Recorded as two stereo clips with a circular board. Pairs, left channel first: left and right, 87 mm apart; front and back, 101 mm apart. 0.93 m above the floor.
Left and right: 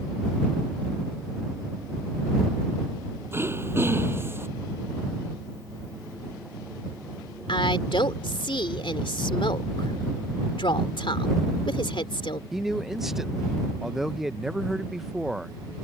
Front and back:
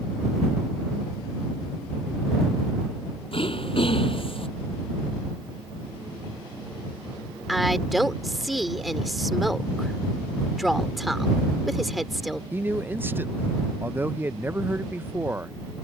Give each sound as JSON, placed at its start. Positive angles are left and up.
{"t": 3.3, "sound": "throat clearing", "azimuth_deg": -30}
{"t": 7.5, "sound": "a woman speaking", "azimuth_deg": 90}
{"t": 12.5, "sound": "a man speaking", "azimuth_deg": -170}